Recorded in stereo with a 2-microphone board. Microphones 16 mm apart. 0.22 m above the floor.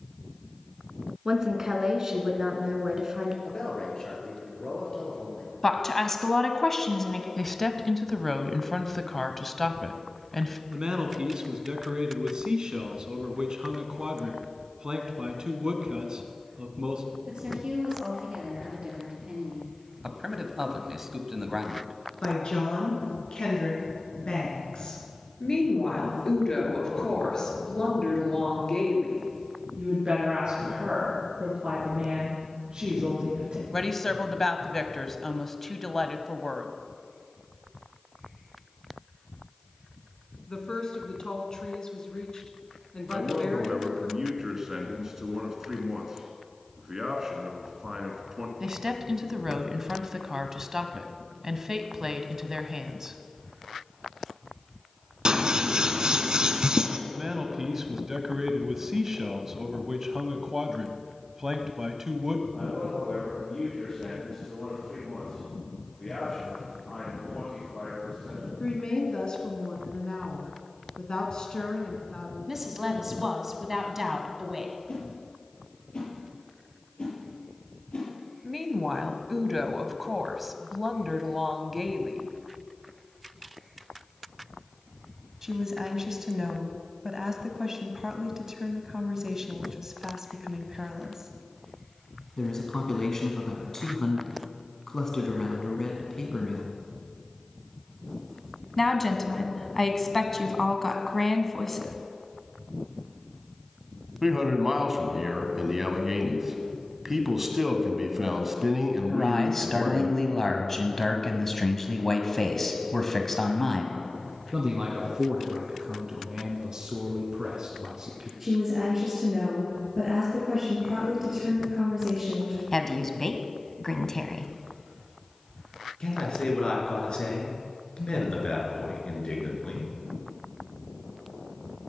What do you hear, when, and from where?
1.2 s a woman speaking: 35° right (ahead or behind), 2 m
3.4 s a man speaking: 40° left (ahead or behind), 4.5 m
5.6 s a woman speaking: 20° left (ahead or behind), 1.2 m
7.4 s a woman speaking: 15° left (ahead or behind), 0.9 m
10.7 s a man speaking: 50° right (ahead or behind), 1.9 m
17.3 s a woman speaking: 70° right (ahead or behind), 5.5 m
20.0 s a man speaking: 15° right (ahead or behind), 1.2 m
22.2 s a woman speaking: 65° left (ahead or behind), 3.5 m
25.4 s a woman speaking: 40° left (ahead or behind), 4 m
29.8 s a woman speaking: 55° right (ahead or behind), 4 m
33.7 s a woman speaking: 20° left (ahead or behind), 1.0 m
40.5 s a woman speaking: 40° left (ahead or behind), 2 m
43.1 s a man speaking: 25° right (ahead or behind), 2.5 m
48.6 s a woman speaking: 25° right (ahead or behind), 1.1 m
55.2 s scissors: 50° right (ahead or behind), 0.8 m
57.1 s a man speaking: 20° right (ahead or behind), 0.9 m
62.5 s a man speaking: 25° left (ahead or behind), 6 m
68.6 s a woman speaking: 50° left (ahead or behind), 2 m
72.5 s a woman speaking: 15° right (ahead or behind), 1.9 m
74.9 s a whoosh: 75° left (ahead or behind), 5.5 m
78.4 s a woman speaking: centre (ahead or behind), 1.2 m
85.4 s a woman speaking: 20° right (ahead or behind), 1.4 m
92.4 s a man speaking: 30° left (ahead or behind), 2 m
98.8 s a woman speaking: 10° left (ahead or behind), 1.5 m
104.2 s a man speaking: 15° right (ahead or behind), 1.6 m
109.1 s a man speaking: 20° left (ahead or behind), 1.7 m
114.5 s a man speaking: 45° right (ahead or behind), 1.9 m
118.4 s a woman speaking: 20° right (ahead or behind), 4 m
122.7 s a woman speaking: 25° left (ahead or behind), 1.1 m
126.0 s a man speaking: 65° left (ahead or behind), 4 m